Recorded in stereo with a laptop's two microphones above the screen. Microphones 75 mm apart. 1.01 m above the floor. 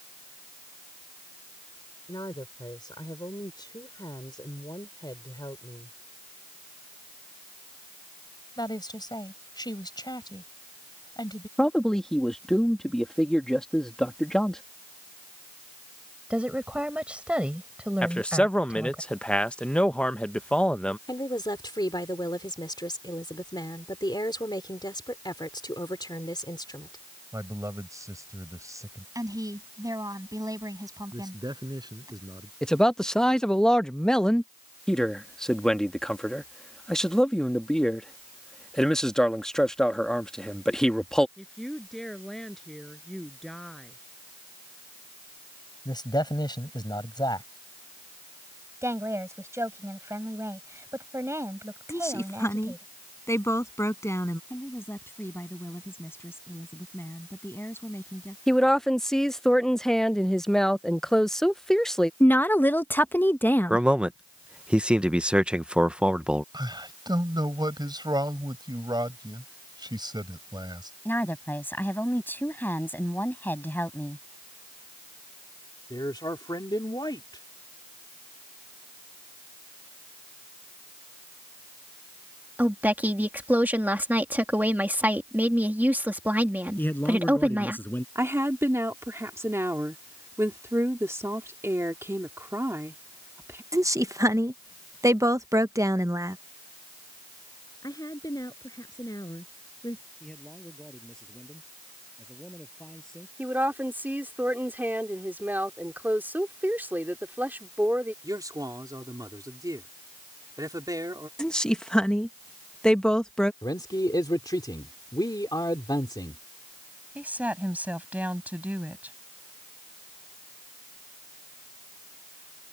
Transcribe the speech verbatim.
In either place, I have only two hands and one head to help me. That is to say, she was chatty, and to be... Probably he was doomed to be a figure just as Doctor Johnson. Does it require much study to learn... After several minutes had passed and no harm had befallen them... Henry was left free by the will of his mistress, Elizabeth Mann, but the heirs were making desperate efforts to overturn this instrument. My beloved sister, the sickened... And he, thereon, belaboring his pumpkin. This definition is not... It's about the size of a large melon. Peter, said Wendy the comforter, I should love you in the beard. And Missus Darling stretched out her arms to him, but he repulsed. If you dare land here, you die. This definition is not exact. Danglars was joking in a friendly way, but Fernand looked pale and agitated. They both broke down, and Henry was left free by the will of his mistress, Elizabeth Mann, but the heirs were making death. He would often seize Thornton's hand in his mouth and close so fiercely. Not a little tuppenny damn. For a moment, he seemed to be searching for a formidable... I don't know what is wrong with you, Rodya, she said at last. In either place, I have only two hands and one head to help me. There's our friend in white. Oh, Becky, the explosion last night took away my sight, made me a useless blind man, but it opened my eyes. I had been out perhaps an hour, when through the soft air came a cry. Isn't she funny? They both broke down and laughed. I had been out perhaps an hour, when... He had long regarded Missus Wyndham as a woman of fine sense. He would often seize Thornton's hand in his mouth and close so fiercely that the flesh bore the... Your squaws are the mothers of deer, but if a bear or... Isn't she funny? They both broke... Kerensky is retreating. We are advancing. He sat himself down to do it.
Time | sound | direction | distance
2.1 | a woman speaking | 80° left | ?
8.6 | a woman speaking | 80° left | ?
11.6 | a man speaking | 10° left (ahead or behind) | ?
16.3 | a woman speaking | 15° right (ahead or behind) | ?
18.0 | a man speaking | 15° left (ahead or behind) | ?
21.1 | a woman speaking | 85° left | ?
27.3 | a man speaking | 50° right (ahead or behind) | ?
29.1 | a woman speaking | 55° right (ahead or behind) | ?
31.1 | a man speaking | 75° right (ahead or behind) | ?
32.6 | a man speaking | 10° left (ahead or behind) | ?
34.9 | a man speaking | 10° left (ahead or behind) | ?
41.4 | a woman speaking | 5° left (ahead or behind) | ?
45.9 | a man speaking | 80° left | ?
48.8 | a woman speaking | 40° right (ahead or behind) | ?
51.9 | a woman speaking | 40° left (ahead or behind) | ?
54.5 | a woman speaking | 35° left (ahead or behind) | ?
58.5 | a woman speaking | 5° left (ahead or behind) | ?
62.2 | a woman speaking | 25° left (ahead or behind) | ?
63.7 | a man speaking | 15° right (ahead or behind) | ?
66.5 | a man speaking | 85° right | ?
71.0 | a woman speaking | 25° left (ahead or behind) | ?
75.9 | a man speaking | 80° left | ?
82.6 | a woman speaking | 25° right (ahead or behind) | ?
86.8 | a man speaking | 25° left (ahead or behind) | ?
88.2 | a woman speaking | 40° right (ahead or behind) | ?
93.7 | a woman speaking | 50° right (ahead or behind) | ?
97.8 | a woman speaking | 60° left (ahead or behind) | ?
100.2 | a man speaking | 10° left (ahead or behind) | ?
103.4 | a woman speaking | 25° right (ahead or behind) | ?
108.2 | a man speaking | 60° right (ahead or behind) | ?
111.4 | a woman speaking | 10° left (ahead or behind) | ?
113.6 | a man speaking | 70° left (ahead or behind) | ?
117.2 | a woman speaking | 20° right (ahead or behind) | ?